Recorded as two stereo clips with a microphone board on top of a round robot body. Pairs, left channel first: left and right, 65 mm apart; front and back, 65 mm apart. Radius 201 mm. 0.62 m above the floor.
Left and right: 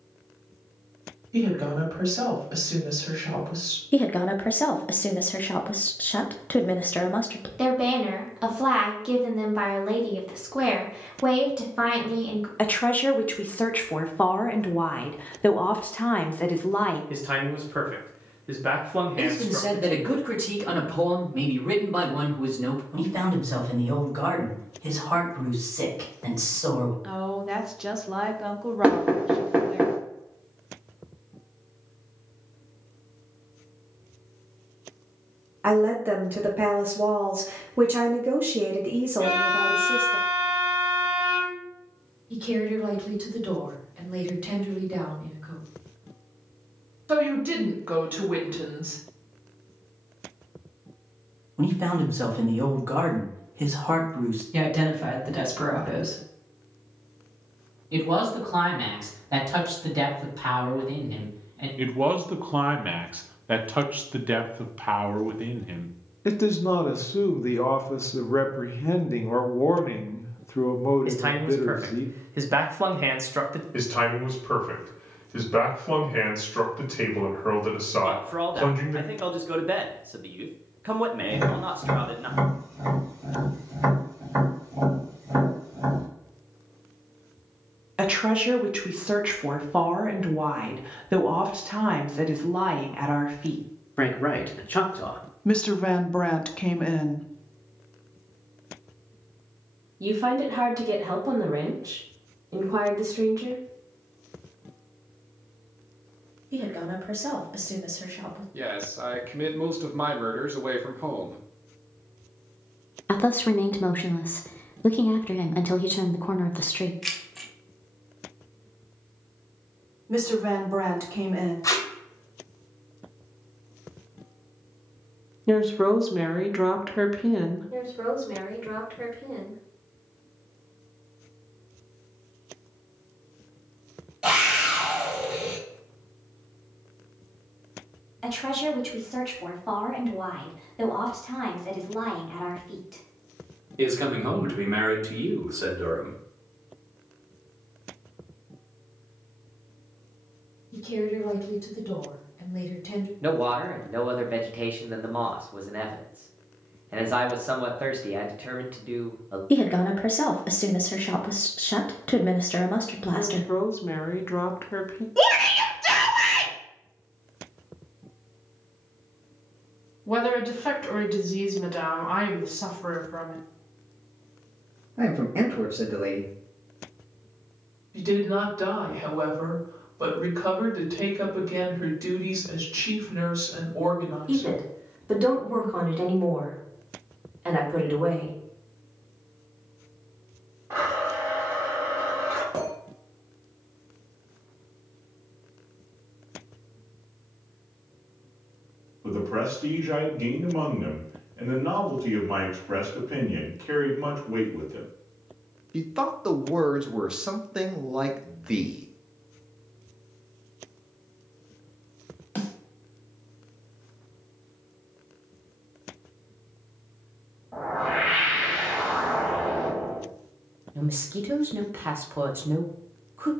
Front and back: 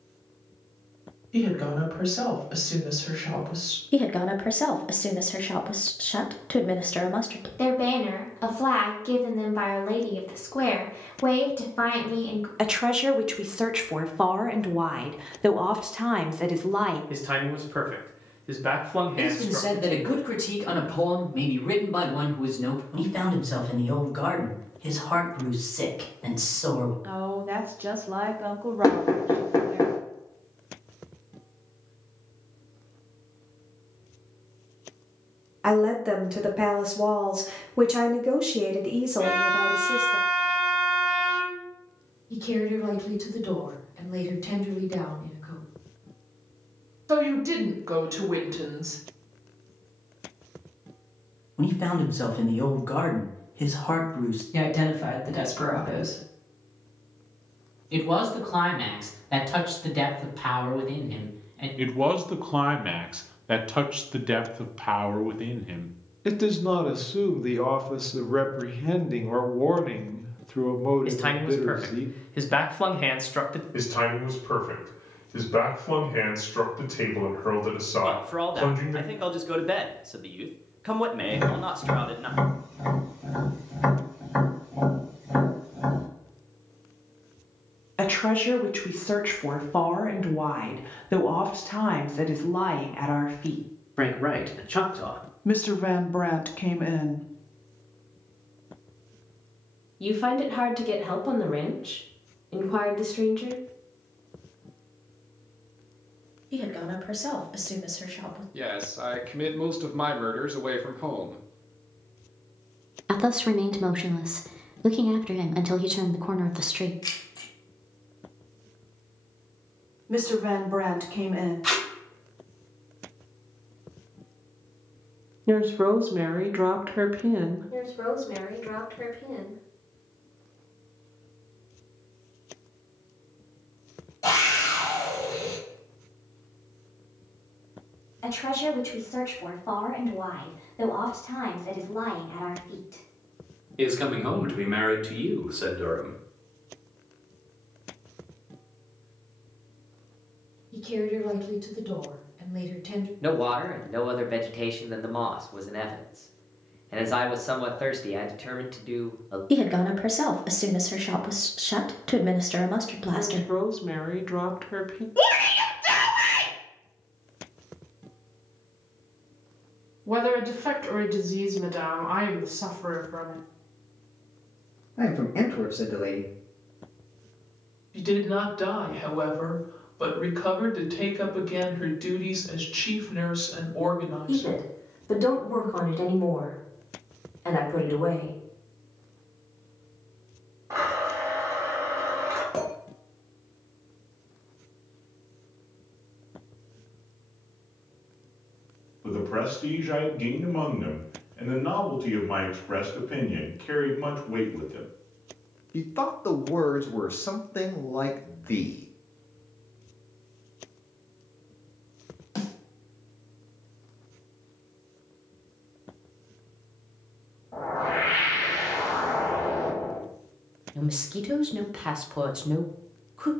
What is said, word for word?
She had gone up herself as soon as her shop was She had gone up herself as soon as her shop was shut, to administer a mustard. Their banner, a flag given them by Our Lady of the Square, waved defiantly and a treasure which we search for far and wide, though oft times it is light. His timing was perfect. His back-flung hand It has been said that a good critique on a poem may be written by one who is no poet. He found himself in the old garden. His heart grew sick and sore. Oh, that's just like Uncle Robert. I led them to the palace walls, which I negotiated easily without assistance. He carried her lightly to the door and laid her tenderly down in a coat. So you didn't go to Winton's? When he found himself in the old garden, his heart grew... He identified the desperados. It was the climax that touched the depth of power within him. And it was the climax that touched the depth of power within him. It does not assume the office of reprehending or warning through a motive. His timing was perfect. Seat. His back-flung hand struck the... His timing was perfect. His back-flung hand struck the table and hurled it aside. Well, for all that, the... I think I'll just go to bed, said the youth. Come what may, I'll not stir out at night. A treasure which we search for far and wide, though oft times it is lying at our feet. Frank Wright, a Choctaw. Mister Van Brandt came in. You find it hard to get help on the ranch? Inquired the stranger. She had gone up herself as soon as her shop was... Yes, I commit most of my murders away from home. Athos remained motionless, looking after him until he turned the corner of the street. Mister Van Brandt came in. Nurse Rosemary dropped her pin. Nurse Rosemary dropped her pin. A treasure which we search for far and wide, though oft times it is lying at our feet. He is coming home to be married to you, said Durham. He carried her lightly to the door and laid her tender... No water and no other vegetation than the moss was in evidence. And as I was somewhat thirsty, I determined to do a... She had gone up herself as soon as her shop was shut to administer a mustard plaster. Nurse Rosemary dropped her pin. What are you doing? Whether a defect or a disease, madame, I am the sufferer from it. I am from Antwerp, said the lady. She did not die, however, but recovered to take up again her duties as chief nurse and organizer. Keep it, but don't work on it anymore. And I put it away. With the prestige I had gained among them, and the novelty of my expressed opinion carried much weight with them. He thought the words were something like thee. No mosquitoes, no passports, no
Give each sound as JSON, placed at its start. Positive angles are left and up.
{"t": 1.3, "sound": "a woman speaking", "azimuth_deg": -85, "distance_m": 1.7}
{"t": 3.9, "sound": "a woman speaking", "azimuth_deg": 50, "distance_m": 0.6}
{"t": 7.6, "sound": "a woman speaking", "azimuth_deg": -25, "distance_m": 1.0}
{"t": 12.6, "sound": "a woman speaking", "azimuth_deg": 115, "distance_m": 0.6}
{"t": 17.1, "sound": "a man speaking", "azimuth_deg": -130, "distance_m": 0.7}
{"t": 19.2, "sound": "a man speaking", "azimuth_deg": -45, "distance_m": 1.2}
{"t": 22.9, "sound": "a man speaking", "azimuth_deg": -85, "distance_m": 1.8}
{"t": 27.0, "sound": "a woman speaking", "azimuth_deg": -160, "distance_m": 0.7}
{"t": 28.8, "sound": "knocking", "azimuth_deg": -20, "distance_m": 0.8}
{"t": 35.6, "sound": "a woman speaking", "azimuth_deg": -110, "distance_m": 0.7}
{"t": 39.2, "sound": "a violin", "azimuth_deg": 100, "distance_m": 0.5}
{"t": 42.3, "sound": "a woman speaking", "azimuth_deg": -25, "distance_m": 1.6}
{"t": 47.1, "sound": "a woman speaking", "azimuth_deg": -145, "distance_m": 1.0}
{"t": 51.6, "sound": "a man speaking", "azimuth_deg": -50, "distance_m": 1.0}
{"t": 54.5, "sound": "a woman speaking", "azimuth_deg": -25, "distance_m": 1.7}
{"t": 57.9, "sound": "a man speaking", "azimuth_deg": -85, "distance_m": 1.8}
{"t": 61.8, "sound": "a man speaking", "azimuth_deg": -120, "distance_m": 0.6}
{"t": 66.2, "sound": "a man speaking", "azimuth_deg": 80, "distance_m": 0.6}
{"t": 71.0, "sound": "a man speaking", "azimuth_deg": -65, "distance_m": 0.6}
{"t": 73.7, "sound": "a man speaking", "azimuth_deg": 10, "distance_m": 1.1}
{"t": 78.0, "sound": "a man speaking", "azimuth_deg": -115, "distance_m": 0.7}
{"t": 81.3, "sound": "tapping", "azimuth_deg": -90, "distance_m": 1.7}
{"t": 88.0, "sound": "a woman speaking", "azimuth_deg": -35, "distance_m": 0.8}
{"t": 94.0, "sound": "a man speaking", "azimuth_deg": 50, "distance_m": 0.8}
{"t": 95.5, "sound": "a woman speaking", "azimuth_deg": 30, "distance_m": 0.5}
{"t": 100.0, "sound": "a woman speaking", "azimuth_deg": -85, "distance_m": 0.9}
{"t": 106.5, "sound": "a woman speaking", "azimuth_deg": -90, "distance_m": 1.2}
{"t": 108.5, "sound": "a man speaking", "azimuth_deg": -120, "distance_m": 0.7}
{"t": 113.1, "sound": "a woman speaking", "azimuth_deg": 115, "distance_m": 0.6}
{"t": 117.0, "sound": "keys jangling", "azimuth_deg": 5, "distance_m": 0.5}
{"t": 120.1, "sound": "a woman speaking", "azimuth_deg": -125, "distance_m": 1.2}
{"t": 121.6, "sound": "tape being pulled", "azimuth_deg": 90, "distance_m": 0.8}
{"t": 125.5, "sound": "a woman speaking", "azimuth_deg": -175, "distance_m": 0.5}
{"t": 127.7, "sound": "a woman speaking", "azimuth_deg": -30, "distance_m": 1.3}
{"t": 134.2, "sound": "a scream", "azimuth_deg": -15, "distance_m": 1.6}
{"t": 138.2, "sound": "a woman speaking", "azimuth_deg": 0, "distance_m": 1.5}
{"t": 143.8, "sound": "a man speaking", "azimuth_deg": -105, "distance_m": 1.1}
{"t": 150.7, "sound": "a woman speaking", "azimuth_deg": 85, "distance_m": 1.3}
{"t": 153.2, "sound": "a man speaking", "azimuth_deg": -90, "distance_m": 0.8}
{"t": 159.5, "sound": "a woman speaking", "azimuth_deg": 100, "distance_m": 0.6}
{"t": 163.2, "sound": "a woman speaking", "azimuth_deg": 75, "distance_m": 0.6}
{"t": 165.2, "sound": "a shout", "azimuth_deg": 10, "distance_m": 1.0}
{"t": 170.1, "sound": "a woman speaking", "azimuth_deg": 165, "distance_m": 1.0}
{"t": 175.0, "sound": "a man speaking", "azimuth_deg": -45, "distance_m": 0.8}
{"t": 177.9, "sound": "a woman speaking", "azimuth_deg": -80, "distance_m": 1.7}
{"t": 184.3, "sound": "a woman speaking", "azimuth_deg": -30, "distance_m": 1.4}
{"t": 190.7, "sound": "a blender", "azimuth_deg": -140, "distance_m": 0.6}
{"t": 192.5, "sound": "a clink", "azimuth_deg": -85, "distance_m": 0.9}
{"t": 199.0, "sound": "a man speaking", "azimuth_deg": -70, "distance_m": 1.6}
{"t": 205.7, "sound": "a man speaking", "azimuth_deg": -20, "distance_m": 0.5}
{"t": 212.3, "sound": "a snare drum", "azimuth_deg": 25, "distance_m": 0.9}
{"t": 217.5, "sound": "a whoosh", "azimuth_deg": -15, "distance_m": 1.7}
{"t": 220.8, "sound": "a woman speaking", "azimuth_deg": -110, "distance_m": 0.8}